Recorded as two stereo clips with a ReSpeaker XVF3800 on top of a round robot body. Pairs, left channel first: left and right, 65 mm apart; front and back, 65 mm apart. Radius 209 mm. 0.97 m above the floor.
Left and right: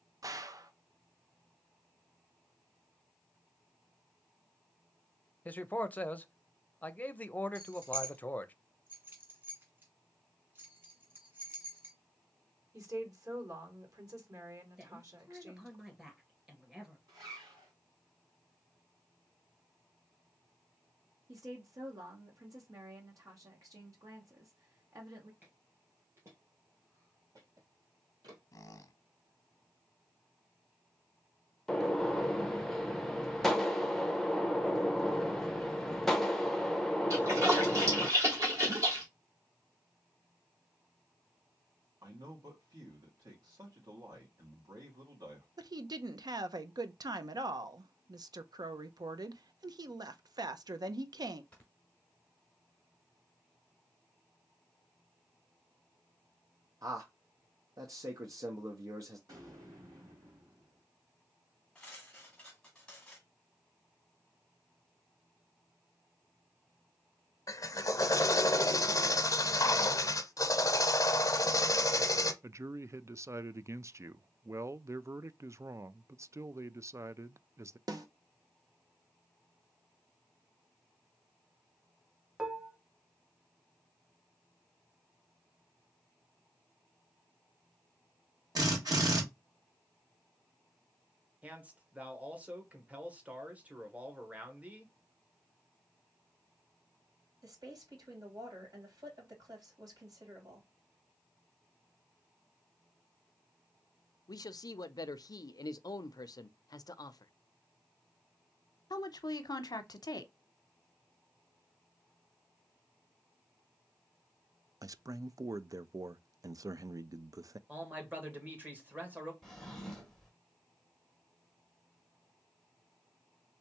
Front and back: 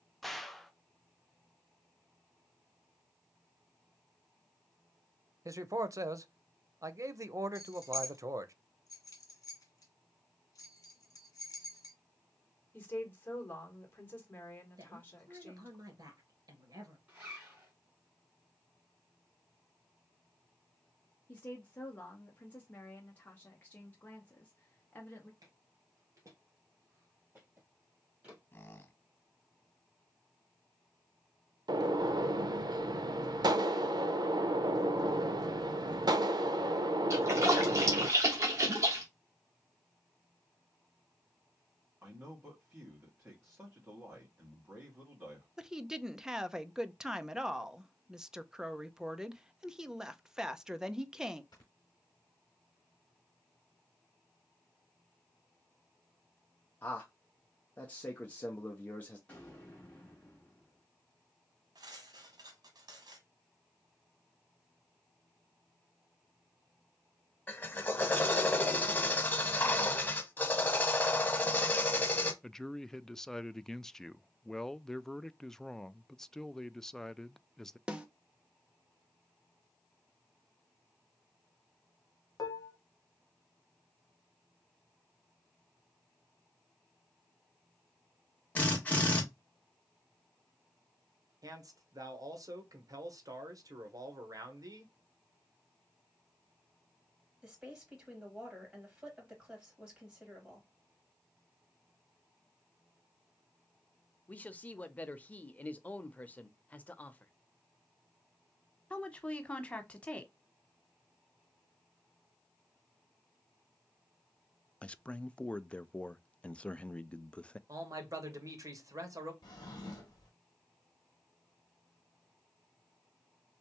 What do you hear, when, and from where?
0.2 s a gunshot: 90° right, 0.8 m
5.5 s a man speaking: 150° left, 0.7 m
7.5 s keys jangling: 35° right, 1.6 m
12.7 s a woman speaking: 60° right, 2 m
14.8 s a woman speaking: 170° right, 2 m
17.1 s a zipper: 115° right, 2.5 m
21.3 s a woman speaking: 65° right, 1.3 m
25.4 s footsteps: 160° right, 1.6 m; by 28.4 s 110° right, 2.5 m
28.5 s a squeak: 55° left, 1.0 m
31.7 s a gunshot: 175° left, 0.6 m
37.1 s a splash: 135° right, 1.0 m
42.0 s a man speaking: 115° right, 2.0 m
45.6 s a woman speaking: 100° right, 0.6 m
51.5 s snoring: 25° left, 0.9 m
56.8 s a man speaking: 65° right, 1.0 m
59.3 s an explosion: 70° right, 0.7 m
61.8 s cutlery clinking: 165° left, 0.8 m
67.5 s a drill: 60° left, 0.9 m
72.4 s a man speaking: 80° right, 0.5 m
77.9 s a snare drum: 105° right, 0.9 m
82.4 s dishes clattering: 20° right, 0.6 m
88.5 s a drill: 70° right, 1.6 m
91.4 s a man speaking: 155° right, 1.1 m
97.4 s a woman speaking: 105° right, 3 m
104.3 s a man speaking: 65° left, 0.5 m
108.9 s a woman speaking: 70° left, 0.8 m
114.8 s a man speaking: 70° right, 0.6 m
117.7 s a man speaking: 150° right, 1.8 m
119.4 s a drawer: straight ahead, 0.9 m